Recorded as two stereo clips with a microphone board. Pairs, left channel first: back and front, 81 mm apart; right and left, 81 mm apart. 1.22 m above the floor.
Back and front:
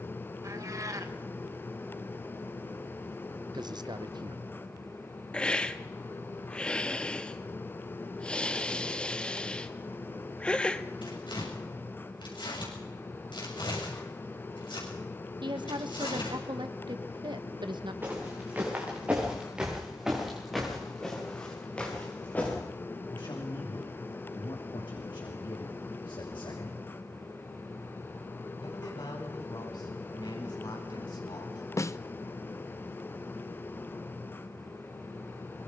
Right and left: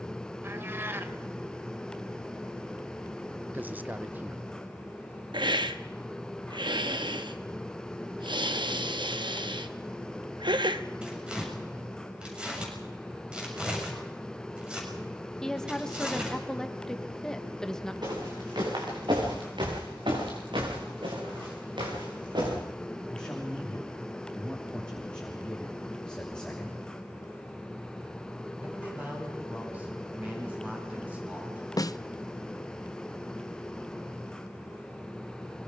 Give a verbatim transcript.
Because it's got to keep. He has had a sort of epileptic fit, but it's not. Shall we make it more pointed, shall we? Said the second. Over the bow of the Robinson, a man was locked in a small hall.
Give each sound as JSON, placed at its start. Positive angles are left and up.
{"t": 0.4, "sound": "a cat meowing", "azimuth_deg": 35, "distance_m": 1.5}
{"t": 3.5, "sound": "a man speaking", "azimuth_deg": 20, "distance_m": 0.8}
{"t": 5.3, "sound": "a hiss", "azimuth_deg": 105, "distance_m": 1.2}
{"t": 11.0, "sound": "tearing paper", "azimuth_deg": 170, "distance_m": 6.5}
{"t": 15.4, "sound": "a woman speaking", "azimuth_deg": -5, "distance_m": 1.6}
{"t": 18.0, "sound": "footsteps", "azimuth_deg": 65, "distance_m": 8.5}
{"t": 23.1, "sound": "a man speaking", "azimuth_deg": -170, "distance_m": 3.0}
{"t": 28.6, "sound": "a man speaking", "azimuth_deg": 160, "distance_m": 9.5}
{"t": 31.8, "sound": "a snare drum", "azimuth_deg": -130, "distance_m": 0.6}